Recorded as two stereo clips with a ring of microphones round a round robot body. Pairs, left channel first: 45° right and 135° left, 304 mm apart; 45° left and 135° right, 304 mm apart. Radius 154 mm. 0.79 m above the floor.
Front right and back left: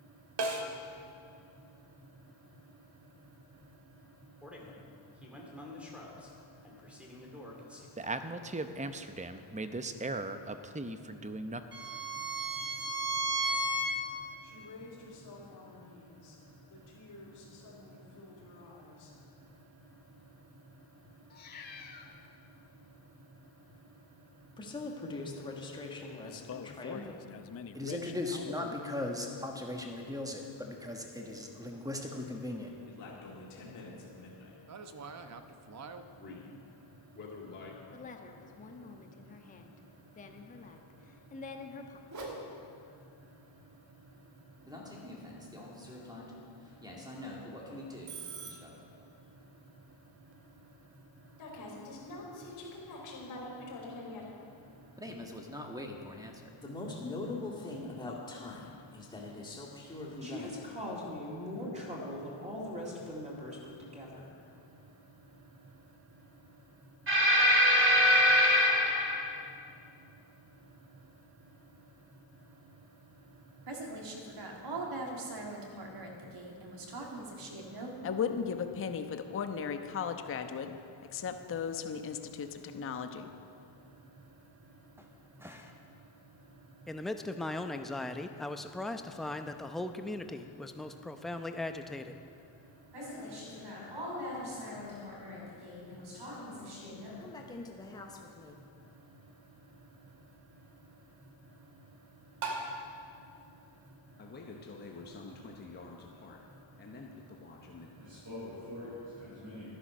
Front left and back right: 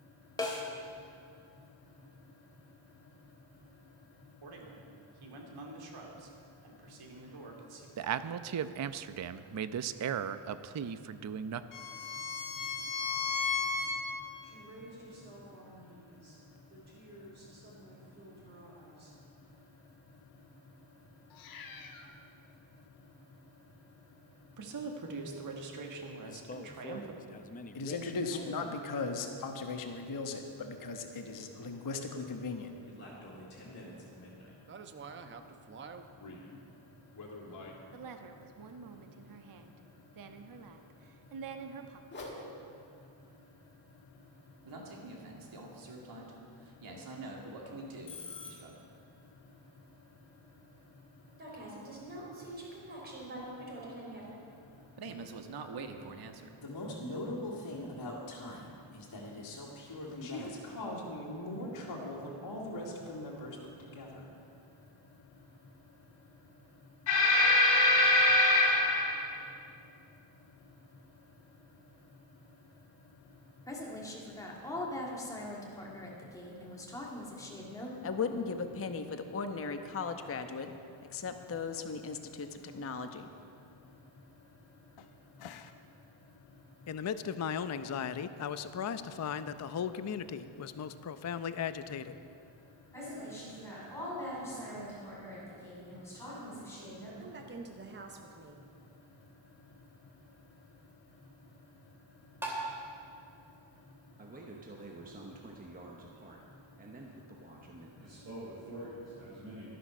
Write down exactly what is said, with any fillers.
The Admiralty of Amsterdam made this error a plea for doing nothing. She raised herself on her knees. The tears suddenly filled her eyes. Priscilla produced the registration list and triangle. It is introduced not because observation reveals it, but because it is linguistically convenient. It lacked only ten minutes at midnight. That is why I have to fly out free, whether like... The letter was one moment in her hand, then in her lap, and then in her pocket. Without taking offense, the officer replied, "Yes, I know, but what can we do?" She shrugged. Sarcasm does not suit your complexion, my Lord Gentleman. But Amos was not waiting for an answer. The most notable thing about time is that it is so purely... She has caused me more trouble than all the rest of the members put together. Presently, she forgot all about her silent partner at the gate and was talking as if she had known. I wouldn't give a penny for the ordinary college graduate, except those from the Institutes of Technology. In the midst of my own anxiety, I was surprised to find that the whole community was most profoundly agitated. Presently, she forgot all about her silent partner at the gate and was talking as if she had known. Come back into the house with me. I waited till they were some twenty yards apart, and then put the watch in the...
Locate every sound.
0.4 s a snare drum: 125° left, 1.3 m
4.4 s a man speaking: 140° right, 2.5 m
8.0 s a man speaking: 160° right, 0.5 m
11.7 s a violin: 60° left, 2.5 m
14.4 s a woman speaking: 80° right, 4 m
21.3 s a cat meowing: 15° left, 1.2 m
24.6 s a woman speaking: 120° right, 1.7 m
26.2 s a man speaking: 15° right, 0.6 m
27.8 s a man speaking: 55° left, 1.2 m
32.9 s a man speaking: 10° right, 2.0 m
34.7 s a man speaking: 170° left, 0.8 m
36.1 s a man speaking: 10° left, 1.9 m
37.9 s a woman speaking: 110° right, 1.0 m
42.1 s a whoosh: 100° left, 1.7 m
44.6 s a man speaking: 150° right, 2.5 m
48.1 s a bell: 115° left, 1.2 m
51.4 s a woman speaking: 75° right, 4 m
55.0 s a man speaking: 145° right, 1.2 m
56.6 s a man speaking: 35° left, 2 m
60.2 s a woman speaking: 65° left, 2.5 m
67.1 s an alarm: 85° left, 3 m
73.7 s a woman speaking: 125° left, 1.9 m
78.0 s a woman speaking: straight ahead, 0.8 m
85.0 s a cupboard door: 50° left, 0.7 m
86.9 s a man speaking: 45° left, 0.5 m
92.9 s a woman speaking: 125° left, 6 m
97.2 s a woman speaking: 115° right, 0.9 m
102.4 s tapping: 140° left, 1.9 m
104.2 s a man speaking: 85° right, 1.0 m
108.0 s a man speaking: 175° left, 4.5 m